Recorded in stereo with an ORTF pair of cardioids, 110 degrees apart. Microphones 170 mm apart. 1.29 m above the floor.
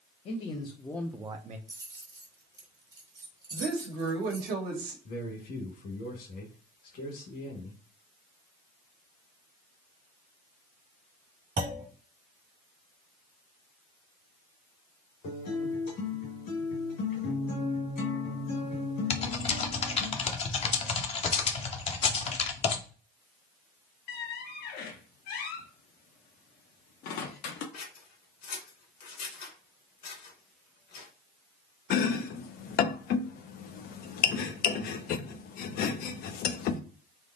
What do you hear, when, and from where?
0.2 s a man speaking: 45° left, 1.1 m; by 1.6 s 50° right, 0.7 m
1.7 s keys jangling: 20° right, 0.9 m
3.5 s a woman speaking: 70° right, 1.3 m
5.0 s a man speaking: 70° left, 1.8 m
11.6 s a clunk: 50° right, 1.6 m
15.2 s a guitar: 70° left, 1.8 m
19.1 s typing on a keyboard: 35° left, 0.7 m
24.1 s a squeak: 65° left, 0.9 m
27.7 s scissors: 65° left, 1.7 m
31.9 s chopping: 65° left, 0.6 m